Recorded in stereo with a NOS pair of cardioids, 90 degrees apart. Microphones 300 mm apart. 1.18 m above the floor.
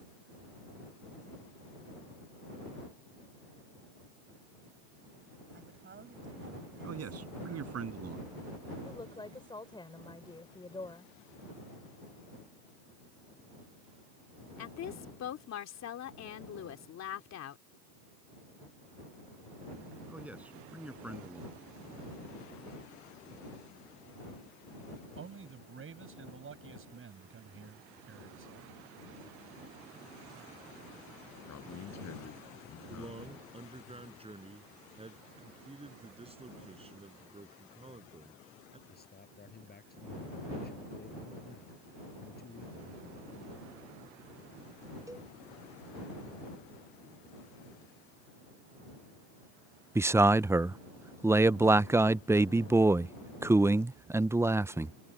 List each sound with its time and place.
5.5 s a woman speaking: 40° right
6.8 s a man speaking: 55° right
8.8 s a woman speaking: 15° left
14.6 s a woman speaking: 65° left
20.1 s a man speaking: 5° right
25.2 s a man speaking: 45° right
31.3 s a man speaking: 65° left
32.9 s a man speaking: 20° right
38.9 s a man speaking: 35° left
45.1 s a cowbell: 10° right
50.0 s a man speaking: 10° right